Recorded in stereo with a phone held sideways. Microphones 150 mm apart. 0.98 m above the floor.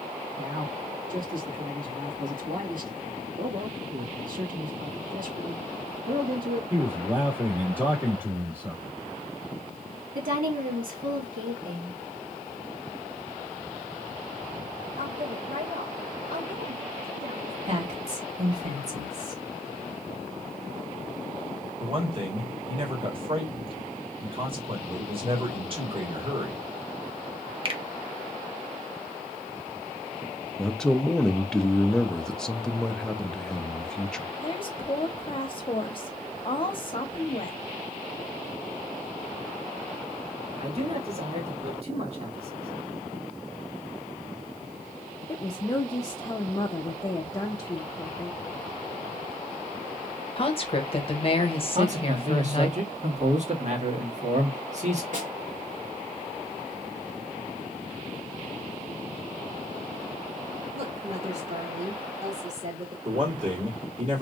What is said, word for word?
Now, just as the dragon's mouth was its widest, Bobo, who had been searching his pocket desperately, hurled into it. He was laughing and talking to himself. The dining room was full of giggling. I'll get it right off. I'll get it. Facts and fancies. For one thing, he never got frightened, and consequently was never in too great a hurry. Not till morning did he remember that something might happen to him in the future. There's poor Craft's horse, all sopping wet. I do not desire to put too much emphasis. It was no use telling Mother what they had done to you, Papa. Conscript that the mayor has sent here for a subject composed of matter and form sees. Look, Mother's darling, Elsa said with a... The one thing he never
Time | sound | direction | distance
0.4 | a man speaking | 65° right (ahead or behind) | 1.7 m
6.7 | a man speaking | 15° right (ahead or behind) | 1.2 m
10.2 | a woman speaking | 70° right (ahead or behind) | 1.9 m
15.0 | a woman speaking | 80° right | 1.7 m
17.6 | a woman speaking | 50° right (ahead or behind) | 2.5 m
21.8 | a man speaking | 35° right (ahead or behind) | 1.7 m
27.6 | a finger snap | 40° right (ahead or behind) | 0.8 m
30.6 | a man speaking | 5° left (ahead or behind) | 0.6 m
34.4 | a woman speaking | 35° left (ahead or behind) | 1.1 m
40.6 | a man speaking | 40° right (ahead or behind) | 1.9 m
45.3 | a woman speaking | 25° left (ahead or behind) | 0.7 m
50.4 | a woman speaking | 40° left (ahead or behind) | 0.9 m
51.8 | a man speaking | 50° right (ahead or behind) | 1.6 m
55.1 | a snare drum | 55° right (ahead or behind) | 1.8 m
60.7 | a woman speaking | 45° right (ahead or behind) | 2.5 m
63.0 | a man speaking | 60° right (ahead or behind) | 2 m